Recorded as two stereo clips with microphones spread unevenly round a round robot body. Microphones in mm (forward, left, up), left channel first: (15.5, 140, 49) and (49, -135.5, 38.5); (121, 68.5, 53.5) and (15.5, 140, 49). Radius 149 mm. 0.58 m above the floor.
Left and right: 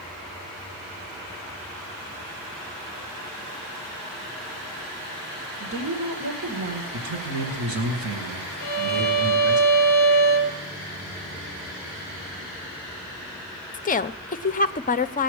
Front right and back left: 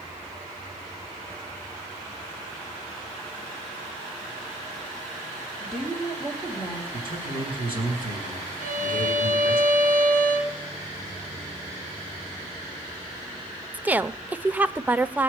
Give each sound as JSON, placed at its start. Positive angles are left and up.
{"t": 5.6, "sound": "a woman speaking", "azimuth_deg": -120, "distance_m": 3.0}
{"t": 6.9, "sound": "a man speaking", "azimuth_deg": -135, "distance_m": 6.5}
{"t": 8.6, "sound": "a violin", "azimuth_deg": 180, "distance_m": 6.0}
{"t": 13.7, "sound": "a woman speaking", "azimuth_deg": 90, "distance_m": 0.7}